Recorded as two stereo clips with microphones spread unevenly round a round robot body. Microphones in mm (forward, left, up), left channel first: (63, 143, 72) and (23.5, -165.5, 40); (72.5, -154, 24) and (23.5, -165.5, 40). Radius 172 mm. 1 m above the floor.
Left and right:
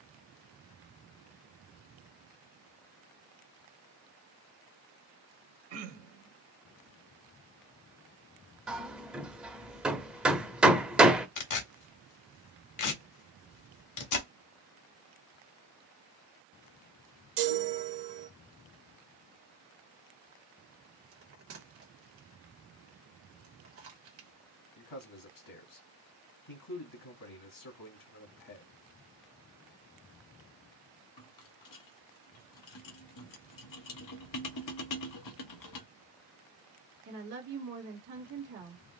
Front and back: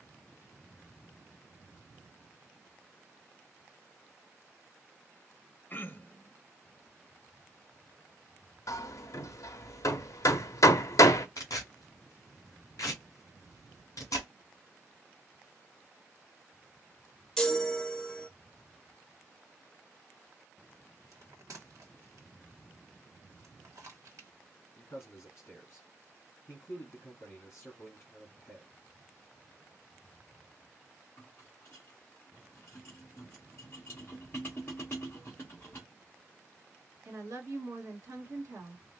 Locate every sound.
5.7 s throat clearing: 50° right, 0.9 m
8.7 s hammering: 5° right, 0.7 m
11.4 s tearing paper: 55° left, 1.3 m
17.4 s a chime: 70° right, 1.1 m
21.1 s a bell: 140° right, 1.7 m
24.8 s a man speaking: 60° left, 1.7 m
31.2 s a rattle: 95° left, 0.7 m
37.0 s a woman speaking: 140° right, 1.7 m